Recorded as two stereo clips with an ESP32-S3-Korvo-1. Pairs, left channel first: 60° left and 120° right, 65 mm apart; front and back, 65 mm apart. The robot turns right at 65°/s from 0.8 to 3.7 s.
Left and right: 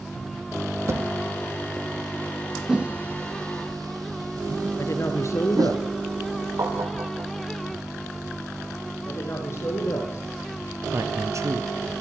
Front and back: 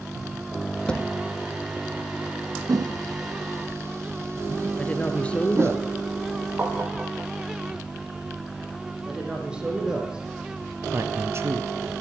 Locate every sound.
0.9 s a thud: 75° right, 1.5 m; by 1.1 s 60° right, 1.5 m
2.7 s a whoosh: 160° left, 0.7 m; by 5.8 s 135° right, 0.7 m
4.8 s a woman speaking: 65° left, 2.0 m
6.6 s tapping: 125° right, 2.5 m
9.1 s a woman speaking: 105° left, 5 m
10.9 s a man speaking: 140° right, 2.0 m